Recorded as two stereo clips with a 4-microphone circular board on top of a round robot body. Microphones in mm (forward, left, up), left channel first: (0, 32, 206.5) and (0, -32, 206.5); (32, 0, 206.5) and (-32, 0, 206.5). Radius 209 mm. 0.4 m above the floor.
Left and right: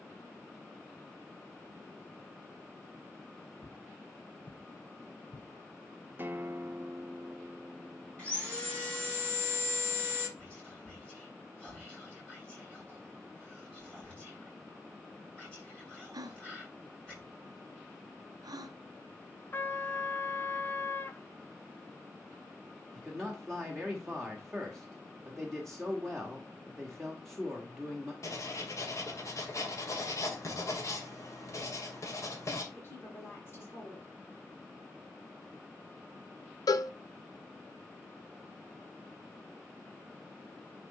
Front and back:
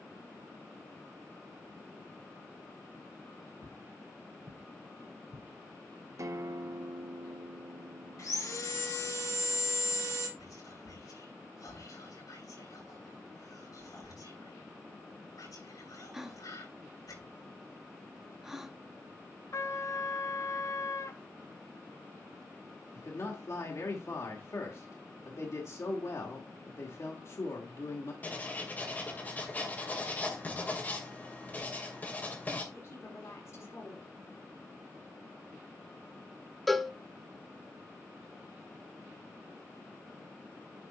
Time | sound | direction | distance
3.6 | footsteps | 145° left | 3.5 m
6.2 | a guitar | 145° right | 0.7 m
8.2 | sawing | 20° left | 5 m
10.4 | whispering | 15° left | 7 m
16.1 | a gasp | 100° right | 0.6 m
19.5 | a trumpet | 35° left | 1.0 m
22.9 | a man speaking | straight ahead | 2 m
28.2 | writing | 60° left | 3 m
32.7 | a woman speaking | 35° left | 4.5 m
36.7 | a cowbell | 90° left | 0.7 m